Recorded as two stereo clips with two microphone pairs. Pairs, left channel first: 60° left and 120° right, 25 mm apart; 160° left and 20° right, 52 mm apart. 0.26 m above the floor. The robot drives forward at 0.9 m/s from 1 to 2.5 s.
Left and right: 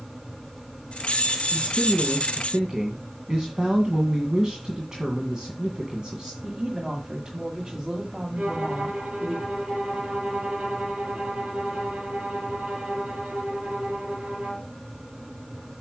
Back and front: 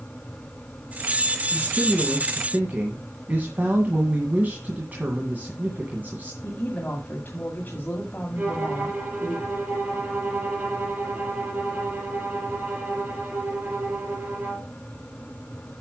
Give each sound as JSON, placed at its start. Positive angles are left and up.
{"t": 1.5, "sound": "a man speaking", "azimuth_deg": -45, "distance_m": 2.5}
{"t": 6.4, "sound": "a woman speaking", "azimuth_deg": -165, "distance_m": 2.0}
{"t": 8.4, "sound": "a violin", "azimuth_deg": -80, "distance_m": 4.0}